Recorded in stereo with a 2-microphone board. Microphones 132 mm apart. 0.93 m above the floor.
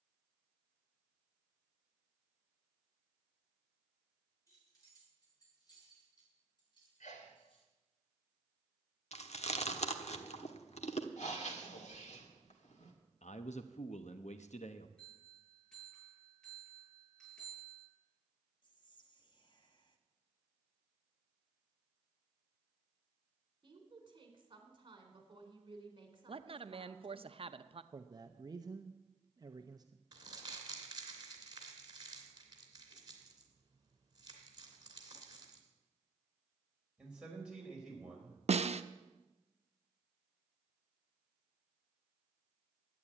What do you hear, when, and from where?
4.5 s keys jangling: 25° left (ahead or behind), 9 m; by 7.7 s 45° left (ahead or behind), 6 m
7.0 s a sneeze: 80° left, 4 m
9.1 s chewing: 60° left (ahead or behind), 1.1 m
11.2 s breathing: 70° left (ahead or behind), 2.5 m
13.2 s a man speaking: 70° left (ahead or behind), 0.7 m
15.0 s a bell: 5° left (ahead or behind), 6.5 m
18.6 s whispering: 40° left (ahead or behind), 2 m
23.6 s a woman speaking: 40° right (ahead or behind), 3.5 m
26.3 s a man speaking: 50° right (ahead or behind), 0.8 m
27.9 s a man speaking: 30° right (ahead or behind), 0.7 m
30.1 s crumpling: 35° right (ahead or behind), 2.5 m
37.0 s a man speaking: 5° right (ahead or behind), 5 m
38.5 s a snare drum: 60° right (ahead or behind), 0.6 m